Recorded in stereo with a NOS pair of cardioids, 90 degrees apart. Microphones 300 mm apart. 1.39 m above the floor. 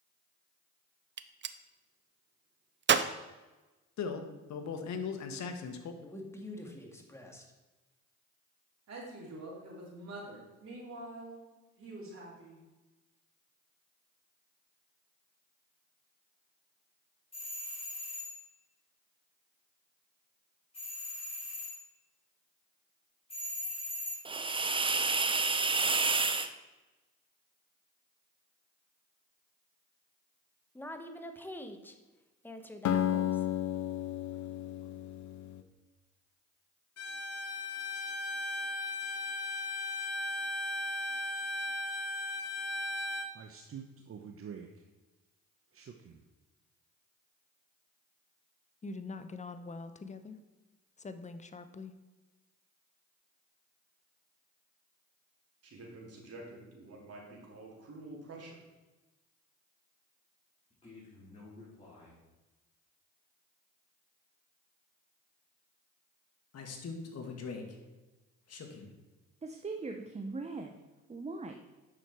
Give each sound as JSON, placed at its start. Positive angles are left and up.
{"t": 1.2, "sound": "a gunshot", "azimuth_deg": -40, "distance_m": 0.6}
{"t": 4.0, "sound": "a man speaking", "azimuth_deg": 65, "distance_m": 1.4}
{"t": 6.0, "sound": "a man speaking", "azimuth_deg": 10, "distance_m": 2.0}
{"t": 8.9, "sound": "a man speaking", "azimuth_deg": -60, "distance_m": 3.5}
{"t": 10.6, "sound": "a woman speaking", "azimuth_deg": -45, "distance_m": 4.5}
{"t": 17.3, "sound": "a doorbell", "azimuth_deg": 20, "distance_m": 5.0}
{"t": 24.2, "sound": "a hiss", "azimuth_deg": -15, "distance_m": 0.6}
{"t": 30.8, "sound": "a woman speaking", "azimuth_deg": 5, "distance_m": 1.2}
{"t": 32.9, "sound": "a guitar", "azimuth_deg": 70, "distance_m": 0.8}
{"t": 37.0, "sound": "a violin", "azimuth_deg": 60, "distance_m": 1.1}
{"t": 43.4, "sound": "a man speaking", "azimuth_deg": -50, "distance_m": 0.9}
{"t": 48.8, "sound": "a woman speaking", "azimuth_deg": 25, "distance_m": 0.8}
{"t": 55.6, "sound": "a man speaking", "azimuth_deg": -55, "distance_m": 3.5}
{"t": 60.7, "sound": "a man speaking", "azimuth_deg": 20, "distance_m": 4.0}
{"t": 66.5, "sound": "a man speaking", "azimuth_deg": 55, "distance_m": 2.0}
{"t": 69.4, "sound": "a woman speaking", "azimuth_deg": -20, "distance_m": 0.8}